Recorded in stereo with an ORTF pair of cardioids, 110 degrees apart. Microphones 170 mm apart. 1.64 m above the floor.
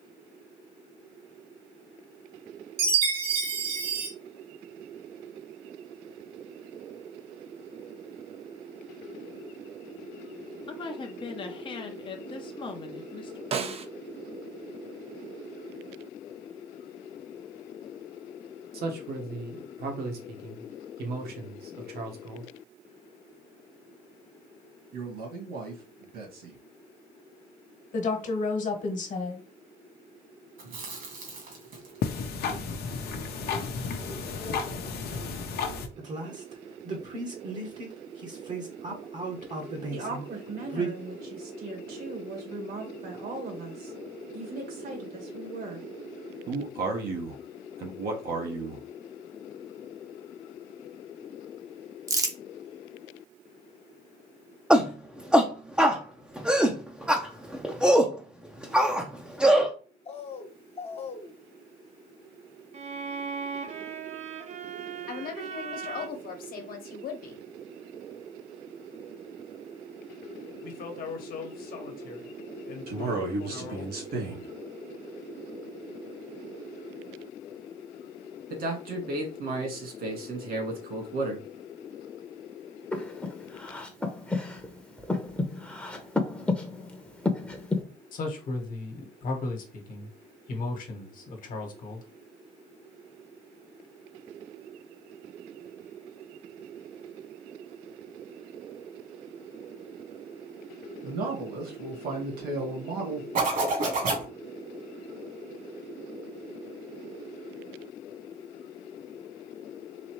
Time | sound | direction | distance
2.8 | a chime | 60° right | 1.5 m
10.7 | a woman speaking | 30° left | 0.7 m
13.5 | a snare drum | 35° right | 0.5 m
18.7 | a man speaking | 70° right | 1.4 m
24.9 | a man speaking | 65° right | 1.9 m
27.9 | a woman speaking | 50° left | 1.5 m
30.6 | chewing | 65° right | 1.9 m
32.0 | ticking | 70° left | 0.9 m
36.0 | a man speaking | 45° right | 1.0 m
39.9 | a woman speaking | 65° right | 1.6 m
46.5 | a man speaking | 65° right | 0.9 m
52.1 | crumpling | 20° right | 0.9 m
54.7 | a shout | 5° right | 0.7 m
60.0 | a bird | 35° left | 1.0 m
62.7 | a violin | 40° right | 0.5 m
65.1 | a woman speaking | 60° left | 1.2 m
70.6 | a man speaking | 60° left | 1.2 m
72.9 | a man speaking | 70° right | 2.5 m
78.5 | a man speaking | 65° right | 2 m
82.9 | breathing | 5° left | 0.9 m
88.1 | a man speaking | 55° left | 1.4 m
101.0 | a man speaking | 65° right | 1.8 m
103.3 | a zipper | 55° right | 1.6 m